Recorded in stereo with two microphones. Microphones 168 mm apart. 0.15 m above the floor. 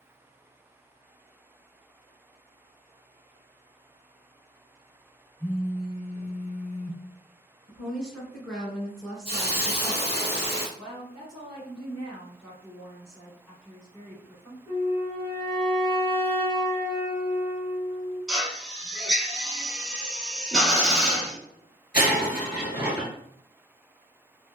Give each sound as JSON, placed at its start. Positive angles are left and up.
{"t": 5.4, "sound": "a phone buzzing", "side_deg": 40, "distance_m": 0.8}
{"t": 7.7, "sound": "a woman speaking", "side_deg": 5, "distance_m": 1.8}
{"t": 9.2, "sound": "a hiss", "side_deg": 35, "distance_m": 1.3}
{"t": 10.8, "sound": "a woman speaking", "side_deg": 5, "distance_m": 1.1}
{"t": 14.7, "sound": "a flute", "side_deg": -15, "distance_m": 1.7}
{"t": 18.3, "sound": "a drill", "side_deg": 0, "distance_m": 0.9}
{"t": 21.9, "sound": "breaking glass", "side_deg": 60, "distance_m": 1.6}